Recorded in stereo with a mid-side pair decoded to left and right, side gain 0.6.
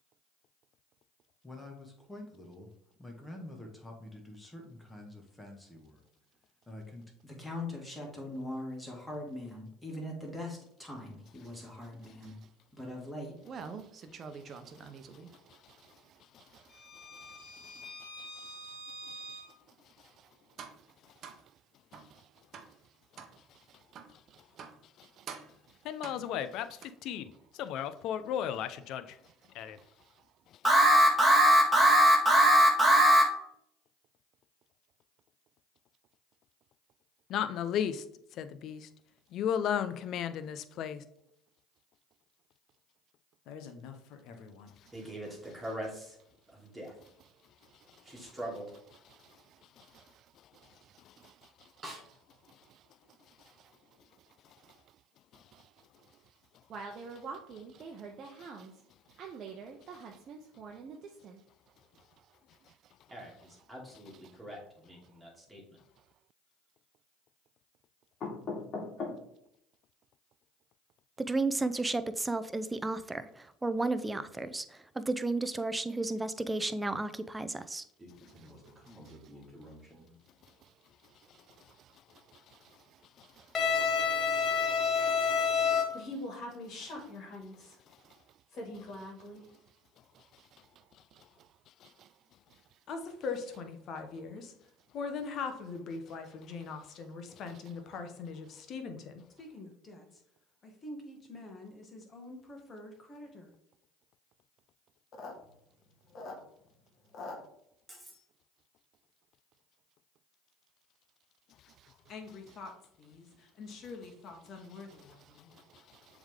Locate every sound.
1.4 s a man speaking: 15° left, 1.5 m
7.2 s a man speaking: 5° left, 2.5 m
13.4 s a woman speaking: 45° right, 0.9 m
16.7 s a violin: 60° left, 2 m
20.6 s tapping: 50° right, 0.8 m
25.9 s a man speaking: 65° left, 0.6 m
30.6 s an alarm: 10° right, 1.6 m
37.3 s a woman speaking: 55° left, 0.6 m
43.5 s a man speaking: 70° left, 1.0 m
44.9 s a man speaking: 10° right, 2.5 m
51.8 s a snare drum: 20° right, 2 m
56.7 s a woman speaking: 50° right, 0.8 m
63.1 s a man speaking: 10° right, 2.5 m
68.2 s knocking: 40° left, 2.5 m
71.2 s a woman speaking: 15° right, 0.5 m
78.0 s a man speaking: 15° right, 2 m
83.5 s a violin: 35° left, 1.4 m
85.9 s a woman speaking: 50° left, 2.5 m
92.9 s a woman speaking: 50° left, 1.1 m
99.3 s a woman speaking: 30° left, 1.8 m
105.1 s a squeak: 45° left, 1.5 m
107.9 s cutlery clinking: 10° right, 1.8 m
112.1 s a woman speaking: 45° left, 1.7 m